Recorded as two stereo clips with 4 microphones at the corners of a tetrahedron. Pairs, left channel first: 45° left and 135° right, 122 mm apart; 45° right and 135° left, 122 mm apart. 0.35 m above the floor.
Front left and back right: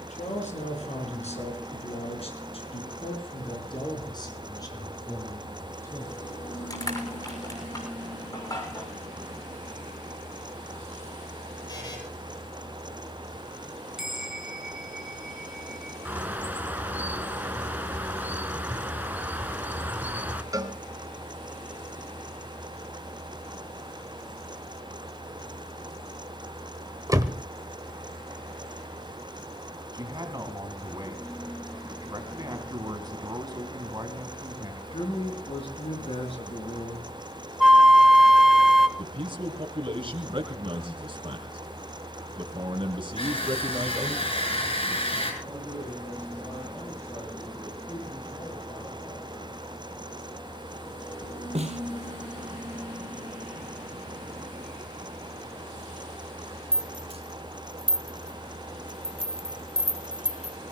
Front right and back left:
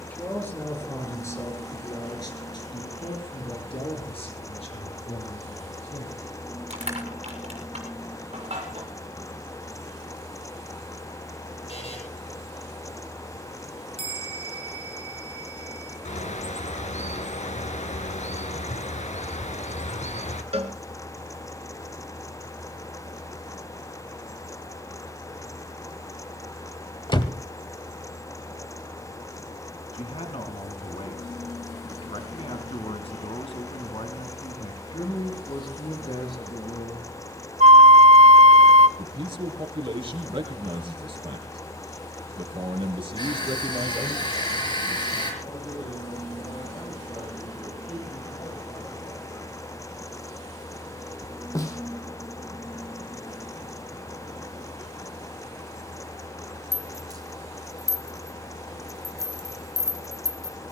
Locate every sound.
0.1 s a man speaking: 30° left, 6 m; by 6.2 s 25° right, 6.5 m
6.7 s crushing: 105° left, 6.5 m
11.7 s a buzzer: 10° right, 7 m
14.0 s a bell: 140° left, 2.5 m
16.1 s a bird: 60° right, 1.4 m
20.5 s a cowbell: 165° left, 1.7 m
27.1 s a door slam: 80° right, 1.1 m
29.9 s a man speaking: 80° right, 3.5 m
34.9 s a man speaking: 5° left, 5 m
37.6 s a flute: 135° left, 0.7 m
39.0 s a man speaking: straight behind, 4 m
43.2 s crushing: 5° left, 6 m
45.4 s a man speaking: 5° left, 10 m
51.5 s a snare drum: 110° right, 1.9 m
56.7 s a rattle: 170° right, 0.8 m